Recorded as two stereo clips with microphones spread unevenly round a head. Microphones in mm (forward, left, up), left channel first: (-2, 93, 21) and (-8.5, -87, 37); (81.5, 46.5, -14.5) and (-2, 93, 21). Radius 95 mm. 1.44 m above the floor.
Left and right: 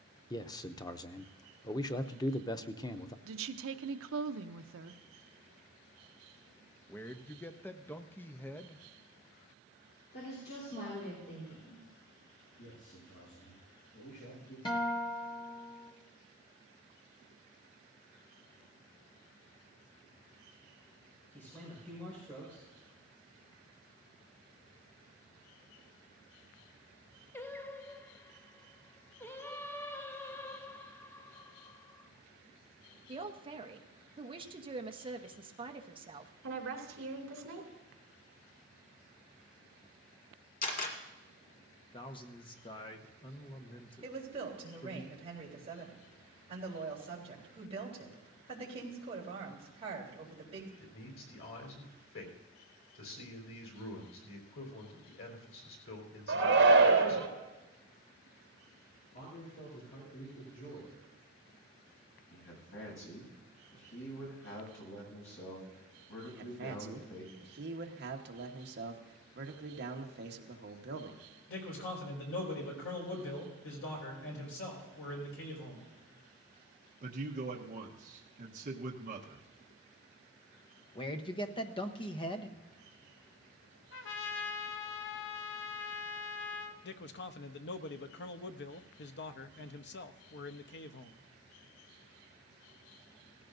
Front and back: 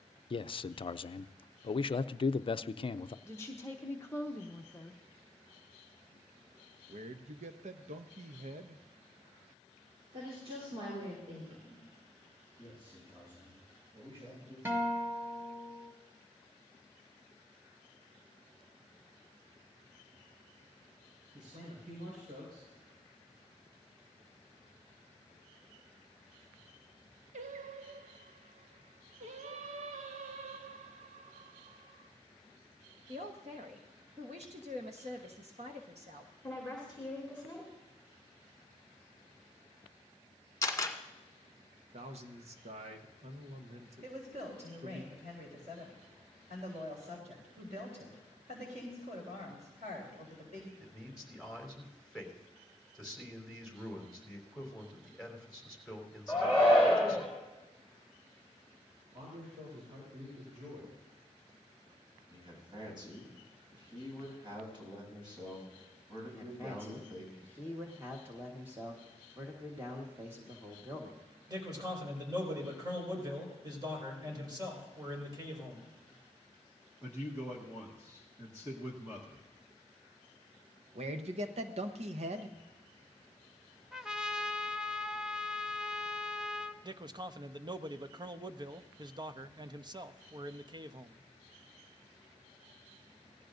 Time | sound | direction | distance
0.3 | a man speaking | 15° left | 0.5 m
3.2 | a woman speaking | 110° right | 0.7 m
6.9 | a man speaking | 165° left | 0.6 m
10.1 | a woman speaking | 125° left | 4 m
12.6 | a man speaking | 115° left | 7.5 m
14.7 | a guitar | 150° left | 1.5 m
21.3 | a man speaking | 170° left | 5 m
27.3 | singing | 165° left | 0.7 m
33.1 | a man speaking | 155° right | 1.0 m
36.4 | a woman speaking | 110° right | 3 m
40.6 | a camera shutter | 40° left | 1.9 m
41.9 | a man speaking | 155° left | 1.2 m
44.0 | a woman speaking | 155° right | 3.5 m
50.8 | a man speaking | 70° left | 4 m
56.3 | a shout | 125° right | 3 m
59.1 | a man speaking | 130° left | 3.5 m
62.3 | a man speaking | 110° left | 7.5 m
66.2 | a man speaking | 130° right | 1.3 m
71.5 | a man speaking | 100° left | 5 m
77.0 | a man speaking | 140° right | 1.1 m
81.0 | a man speaking | 155° left | 0.9 m
83.9 | a trumpet | 65° left | 1.0 m
86.8 | a man speaking | 100° left | 0.8 m